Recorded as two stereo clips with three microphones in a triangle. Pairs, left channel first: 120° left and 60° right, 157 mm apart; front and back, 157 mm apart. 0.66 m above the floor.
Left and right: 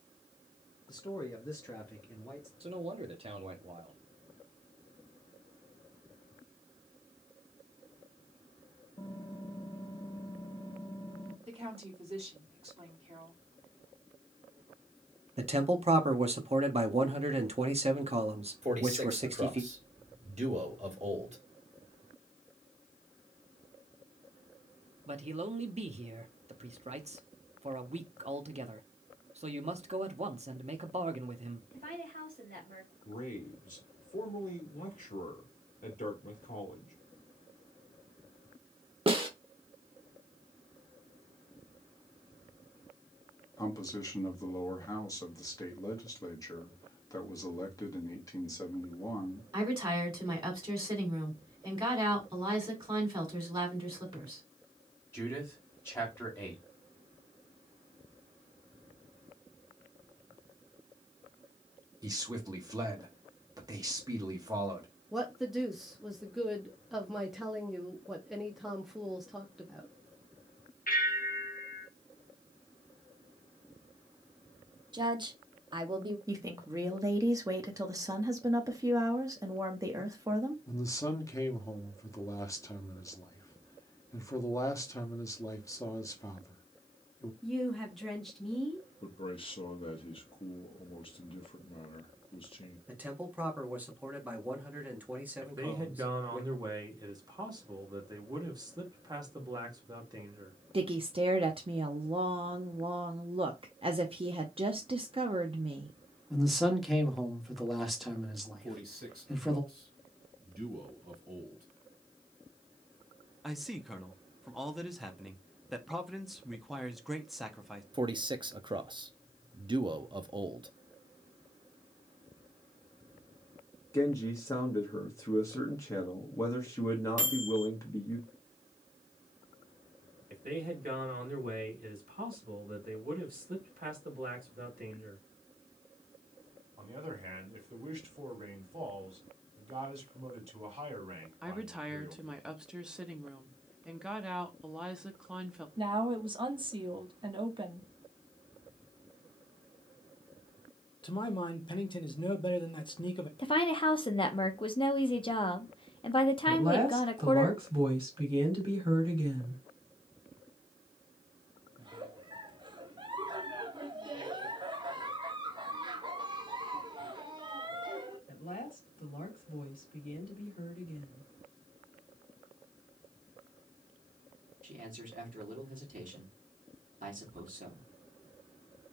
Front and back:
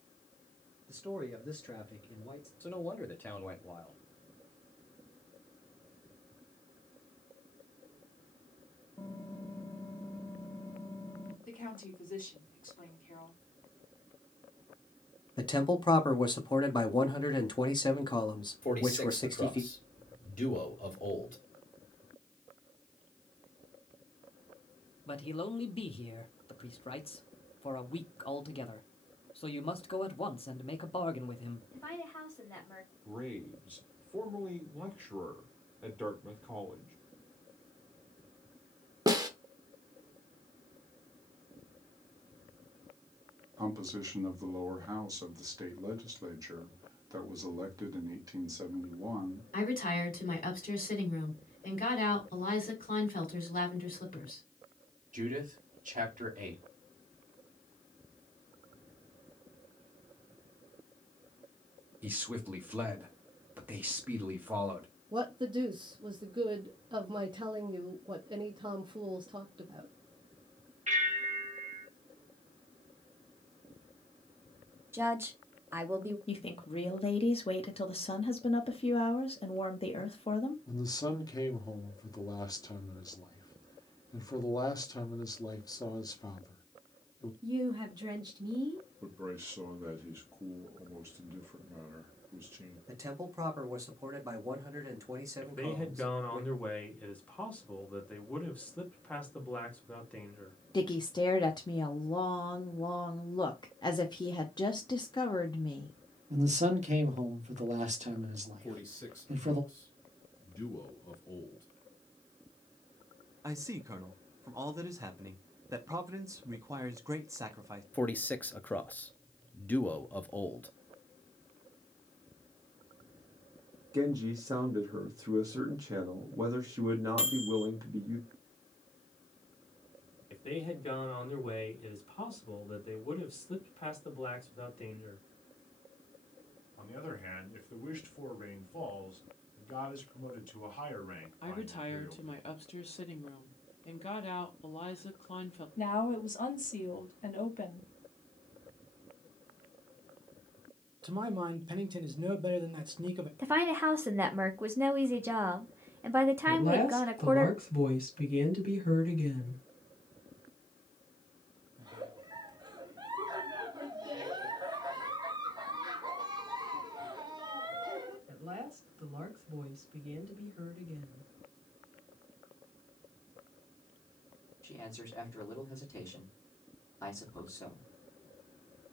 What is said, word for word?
The story of this traffic in White... So no wonder the town went wild. The county physician, explained Carol. The temple proper was supported by one hundred twenty-seven columns, which were sixty feet. Duo of old. But he'll only be here, the priest writes, for a week altogether. So you must go at once and make a bargain with him. To find a house in that murk. Graves, formerly lecturer at Dartmouth College. Composition of the lower house of the state legislature that was elected in eighteen seventy-one. I retired to my upstairs sitting room and got out Eliza Kleinfelter's lavender slippers. Judith, chapter eight. He swiftly fled, but they speedily followed. What the deuce was the good of my telling you what any tomfools talked about? Judge, I will be... You think real ladies wait until the sun has been up a few hours and warmed the earth for them? When the son came home for the last time in his life, and for the last time in his life saw his father. You have drenched me? But Bryce saw that his cool, almost indifferent manner was changed. The temple proper was supported by one hundred twenty-seven columns. If they had gone on their way, it is possible that they would have slipped past the blacks without danger. Dickie stared at me a long, long look, as if he had just discovered me. When the son came home for the last time in his life. Forty-six. And for the duo of old. I see, Colonel, from all that is happening, that Providence requires great sacrifice. Forty-six across. Duo of old. Genji sounded her through a certain channel whether she would not be willing to be used. If they had gone on their way, it is possible that they would have slipped past the blacks without danger. On the other hand, if the wished-for rain falls, the god is promoted to a higher rank. I retired to my upstairs sitting room and got out Eliza Kleinfelter. Now it was unsealed and open. To my mind, Pennington is no better than that sneak of a... To find a house in that murk was no easy job, and by the time we had gone a quarter... the Lark's voice began to be heard again. At last, the Lark's voice began to be heard again. She answers after a little hesitation, I suppose so.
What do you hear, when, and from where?
0.9 s a man speaking: 130° left, 0.8 m; by 2.5 s 35° left, 1.1 m
2.6 s a man speaking: 70° right, 0.8 m
9.0 s typing on a keyboard: 65° left, 0.9 m
11.5 s a woman speaking: 15° right, 1.7 m
15.4 s a man speaking: 45° right, 0.8 m
18.6 s a man speaking: 20° right, 2 m
25.1 s a man speaking: 35° right, 0.7 m
31.7 s a woman speaking: 70° right, 2 m
33.0 s a man speaking: 100° left, 1.2 m
39.1 s a snare drum: 110° right, 0.7 m
43.6 s a man speaking: 150° left, 1.1 m
49.5 s a woman speaking: 5° right, 2 m
55.1 s a man speaking: 170° right, 1.6 m
62.0 s a man speaking: 110° right, 1.2 m
65.1 s a woman speaking: 145° right, 0.6 m
70.9 s a bell: 145° left, 0.7 m
74.9 s a woman speaking: 110° right, 0.8 m
76.3 s a woman speaking: 5° right, 0.9 m
80.7 s a man speaking: 55° left, 0.8 m
87.4 s a woman speaking: 155° right, 0.9 m
89.0 s a man speaking: 120° left, 0.9 m
92.9 s a man speaking: 130° right, 1.0 m
95.4 s a man speaking: 70° right, 1.2 m
100.7 s a woman speaking: 40° right, 0.6 m
106.3 s a man speaking: 150° right, 1.2 m
108.6 s a man speaking: 75° right, 2 m
113.4 s a man speaking: 145° right, 0.6 m
117.9 s a man speaking: 70° right, 0.5 m
123.9 s a man speaking: 155° left, 1.1 m
127.2 s a microwave: 45° right, 0.6 m
130.3 s a man speaking: 45° right, 2 m
136.8 s a man speaking: 15° right, 2 m
141.4 s a woman speaking: 25° left, 0.6 m
145.8 s a woman speaking: 5° right, 0.9 m
151.0 s a man speaking: 145° left, 0.7 m
153.4 s a woman speaking: 120° left, 0.6 m
156.5 s a woman speaking: 5° right, 2 m
161.8 s a giggle: 115° right, 0.6 m
168.3 s a woman speaking: 135° left, 1.2 m
174.6 s a man speaking: 70° right, 1.8 m